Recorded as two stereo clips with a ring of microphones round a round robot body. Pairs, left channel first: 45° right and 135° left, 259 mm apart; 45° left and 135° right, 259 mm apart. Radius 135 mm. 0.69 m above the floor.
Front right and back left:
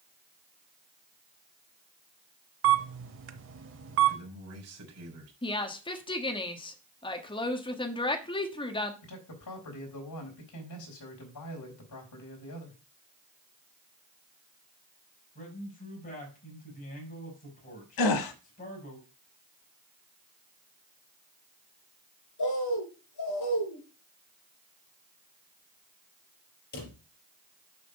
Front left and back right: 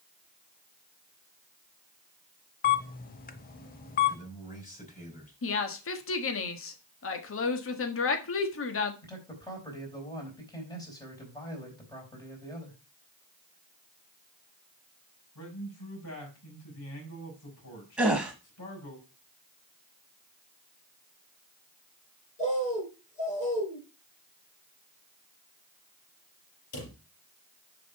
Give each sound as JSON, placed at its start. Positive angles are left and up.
{"t": 2.6, "sound": "a camera shutter", "azimuth_deg": 100, "distance_m": 0.6}
{"t": 4.1, "sound": "a man speaking", "azimuth_deg": 105, "distance_m": 4.0}
{"t": 5.4, "sound": "a woman speaking", "azimuth_deg": 25, "distance_m": 1.4}
{"t": 9.0, "sound": "a man speaking", "azimuth_deg": -30, "distance_m": 3.5}
{"t": 15.3, "sound": "a man speaking", "azimuth_deg": 15, "distance_m": 4.5}
{"t": 18.0, "sound": "a gasp", "azimuth_deg": -50, "distance_m": 1.5}
{"t": 22.4, "sound": "a bird", "azimuth_deg": -20, "distance_m": 3.5}
{"t": 26.7, "sound": "a drawer", "azimuth_deg": 10, "distance_m": 4.5}